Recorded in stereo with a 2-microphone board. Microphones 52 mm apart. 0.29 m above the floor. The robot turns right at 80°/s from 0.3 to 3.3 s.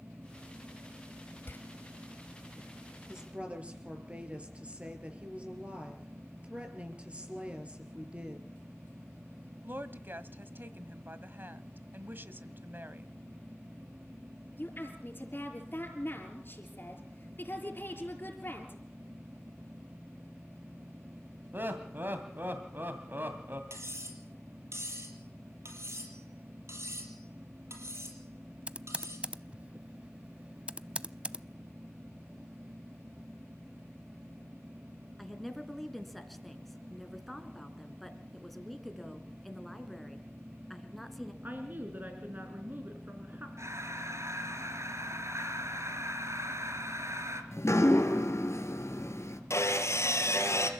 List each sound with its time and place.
1.5 s a door slam: 45° left (ahead or behind), 0.9 m
3.1 s a woman speaking: 10° right (ahead or behind), 5 m; by 8.5 s 25° right (ahead or behind), 5 m
9.6 s a woman speaking: 40° right (ahead or behind), 1.4 m
14.6 s a woman speaking: 40° left (ahead or behind), 6 m
21.5 s laughter: 40° right (ahead or behind), 2 m
23.7 s cutlery clinking: 60° right (ahead or behind), 5 m
28.7 s typing on a keyboard: 20° right (ahead or behind), 0.6 m
35.2 s a woman speaking: centre (ahead or behind), 3 m
41.4 s a woman speaking: 35° right (ahead or behind), 3 m
43.6 s breathing: 65° right (ahead or behind), 3.5 m
47.5 s dripping: 60° left (ahead or behind), 2.5 m
49.5 s sawing: 65° left (ahead or behind), 3 m